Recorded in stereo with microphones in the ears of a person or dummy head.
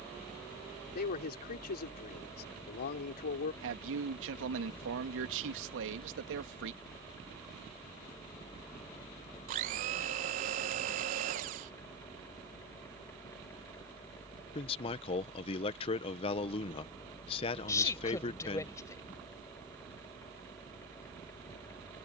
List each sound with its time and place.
0.9 s a man speaking: 45° left (ahead or behind)
3.6 s a man speaking: 75° right (ahead or behind)
9.5 s a blender: 30° right (ahead or behind)
14.6 s a man speaking: 30° left (ahead or behind)
17.7 s a woman speaking: 15° left (ahead or behind)